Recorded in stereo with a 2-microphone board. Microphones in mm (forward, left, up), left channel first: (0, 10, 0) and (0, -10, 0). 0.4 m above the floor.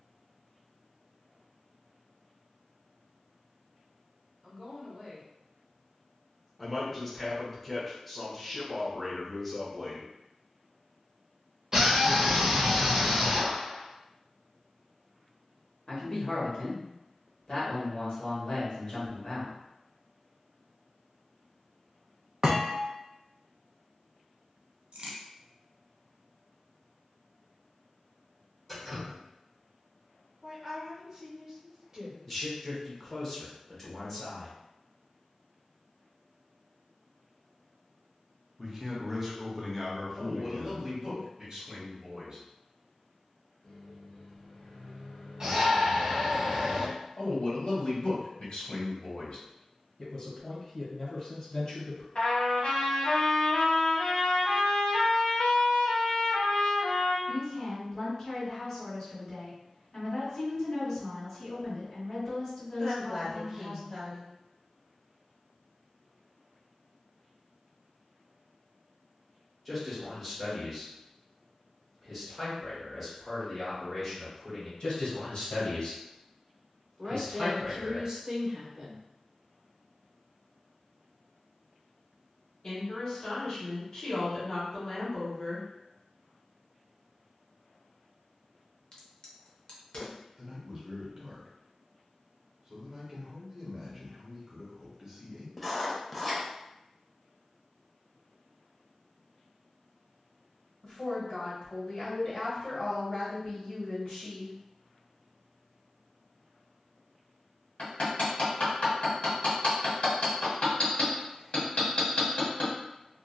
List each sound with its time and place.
4.4 s a woman speaking: 15° right (ahead or behind), 1.5 m
6.6 s a man speaking: 5° left (ahead or behind), 0.9 m
11.7 s a scream: 35° right (ahead or behind), 1.3 m
15.9 s a man speaking: 40° left (ahead or behind), 1.2 m
22.4 s a thud: 25° right (ahead or behind), 0.5 m
24.9 s a crack: 60° right (ahead or behind), 0.7 m
28.7 s dripping: 10° left (ahead or behind), 1.2 m
30.4 s a woman speaking: 30° right (ahead or behind), 1.1 m
32.3 s a man speaking: 10° left (ahead or behind), 0.9 m
38.6 s a man speaking: 5° right (ahead or behind), 0.8 m
40.1 s a man speaking: 30° right (ahead or behind), 1.5 m
43.6 s a microwave: 55° left (ahead or behind), 1.3 m
45.4 s a shout: 35° right (ahead or behind), 1.1 m
47.2 s a man speaking: 50° left (ahead or behind), 1.5 m
50.0 s a man speaking: 30° left (ahead or behind), 1.6 m
52.1 s a trumpet: 65° left (ahead or behind), 0.7 m
57.3 s a woman speaking: 40° left (ahead or behind), 1.7 m
62.8 s a woman speaking: 10° right (ahead or behind), 1.5 m
69.7 s a man speaking: 5° right (ahead or behind), 1.2 m
74.8 s a man speaking: 50° left (ahead or behind), 1.6 m
77.0 s a woman speaking: 35° right (ahead or behind), 0.9 m
82.6 s a woman speaking: 40° left (ahead or behind), 1.1 m
88.9 s a crack: 35° left (ahead or behind), 0.7 m
90.4 s a man speaking: 35° right (ahead or behind), 1.1 m
95.6 s writing: centre (ahead or behind), 0.6 m
100.8 s a woman speaking: 45° left (ahead or behind), 1.7 m
107.8 s hammering: 75° left (ahead or behind), 1.1 m